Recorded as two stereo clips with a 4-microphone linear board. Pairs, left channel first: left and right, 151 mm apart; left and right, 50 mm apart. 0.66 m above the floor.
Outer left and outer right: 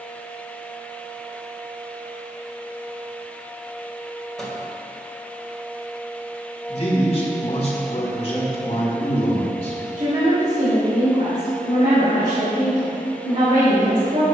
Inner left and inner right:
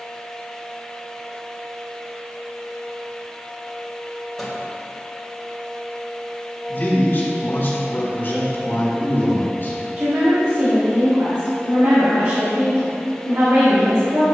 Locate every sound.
4.4 s a microwave: centre (ahead or behind), 2.0 m
6.7 s a man speaking: 45° left (ahead or behind), 1.8 m
10.0 s a woman speaking: 55° right (ahead or behind), 1.6 m